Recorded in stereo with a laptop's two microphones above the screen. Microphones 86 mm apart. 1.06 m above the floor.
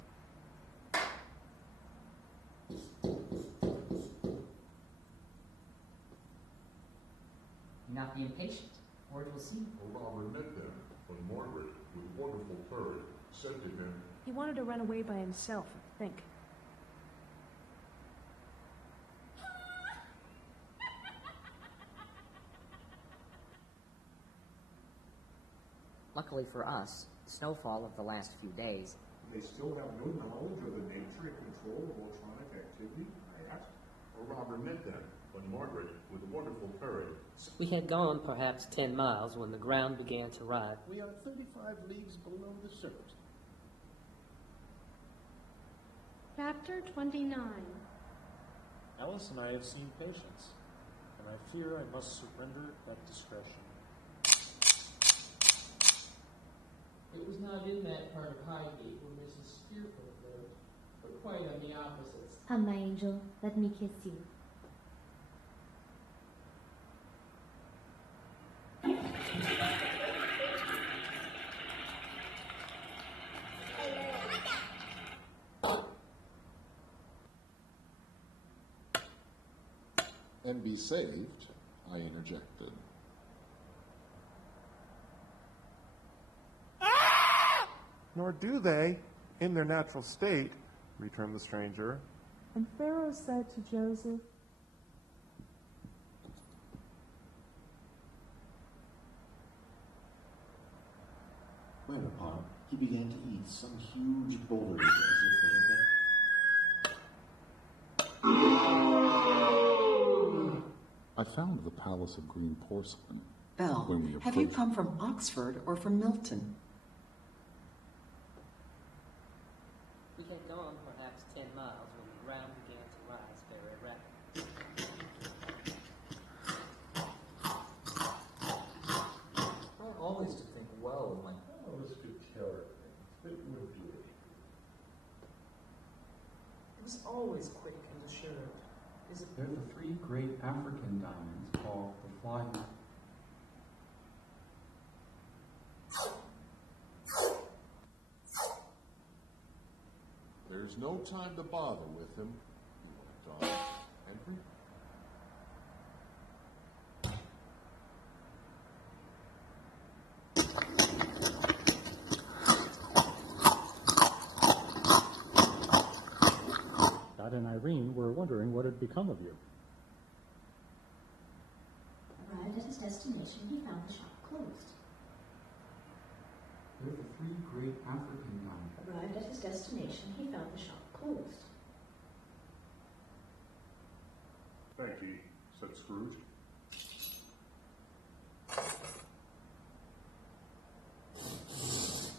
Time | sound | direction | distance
0.9 | a clap | 20° left (ahead or behind) | 1.6 m
2.7 | writing | 65° right (ahead or behind) | 6 m
7.9 | a man speaking | 40° right (ahead or behind) | 7 m
9.8 | a man speaking | 85° right | 4 m
14.3 | a woman speaking | 15° left (ahead or behind) | 0.9 m
19.4 | laughter | 20° left (ahead or behind) | 3.5 m
26.1 | a man speaking | 40° left (ahead or behind) | 0.9 m
29.2 | a man speaking | 40° right (ahead or behind) | 8.5 m
34.1 | a man speaking | 35° right (ahead or behind) | 4 m
37.6 | a man speaking | 80° right | 1.0 m
40.9 | a man speaking | 60° right (ahead or behind) | 1.9 m
46.4 | a woman speaking | 15° left (ahead or behind) | 1.7 m
49.0 | a man speaking | 65° left (ahead or behind) | 2 m
54.2 | a camera shutter | 20° left (ahead or behind) | 0.8 m
57.1 | a woman speaking | 35° right (ahead or behind) | 5 m
62.5 | a woman speaking | 10° left (ahead or behind) | 1.3 m
68.8 | a toilet flushing | 10° left (ahead or behind) | 2 m
75.6 | knocking | 70° left (ahead or behind) | 0.8 m
78.9 | a clunk | 25° left (ahead or behind) | 0.9 m
80.4 | a man speaking | 70° right (ahead or behind) | 1.6 m
86.8 | a scream | 20° left (ahead or behind) | 0.7 m
88.2 | a man speaking | 40° right (ahead or behind) | 0.6 m
92.5 | a woman speaking | 40° right (ahead or behind) | 0.6 m
94.9 | footsteps | 50° right (ahead or behind) | 2 m
101.9 | a man speaking | 80° left | 2 m
104.8 | a scream | 25° left (ahead or behind) | 4 m
106.8 | a clunk | 65° left (ahead or behind) | 1.0 m
108.2 | a scream | 40° right (ahead or behind) | 8.5 m
111.2 | a man speaking | 70° left (ahead or behind) | 0.8 m
113.6 | a woman speaking | centre (ahead or behind) | 2.5 m
120.2 | a man speaking | 70° right (ahead or behind) | 2.5 m
124.3 | chewing | centre (ahead or behind) | 5 m
129.8 | a man speaking | 45° left (ahead or behind) | 3 m
131.5 | a man speaking | 30° right (ahead or behind) | 6 m
136.8 | a woman speaking | 40° right (ahead or behind) | 4 m
139.4 | a man speaking | 10° left (ahead or behind) | 4.5 m
141.5 | an explosion | 20° right (ahead or behind) | 2 m
145.9 | tape being pulled | 50° left (ahead or behind) | 3 m
150.5 | a man speaking | 65° right (ahead or behind) | 1.7 m
153.4 | a snare drum | 20° right (ahead or behind) | 1.1 m
157.0 | a thud | 75° right (ahead or behind) | 6 m
160.4 | chewing | 50° left (ahead or behind) | 1.0 m
167.2 | a man speaking | 60° right (ahead or behind) | 0.6 m
172.2 | a woman speaking | 40° right (ahead or behind) | 9 m
176.8 | a man speaking | 50° right (ahead or behind) | 8.5 m
178.8 | a woman speaking | 5° right (ahead or behind) | 4.5 m
184.8 | a man speaking | 60° right (ahead or behind) | 2 m
186.7 | keys jangling | 40° right (ahead or behind) | 3 m
188.5 | a drawer | 25° left (ahead or behind) | 0.9 m
191.2 | tearing paper | 80° right | 3.5 m